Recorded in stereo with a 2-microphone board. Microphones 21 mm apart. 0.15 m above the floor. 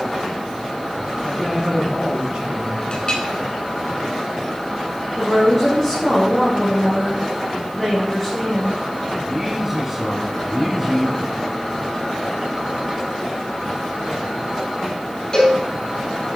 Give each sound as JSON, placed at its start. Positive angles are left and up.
{"t": 1.2, "sound": "a man speaking", "side_deg": -35, "distance_m": 4.5}
{"t": 2.9, "sound": "a clink", "side_deg": 35, "distance_m": 1.3}
{"t": 5.2, "sound": "a woman speaking", "side_deg": -10, "distance_m": 2.5}
{"t": 9.2, "sound": "a man speaking", "side_deg": -10, "distance_m": 1.6}
{"t": 15.3, "sound": "a cowbell", "side_deg": 35, "distance_m": 4.0}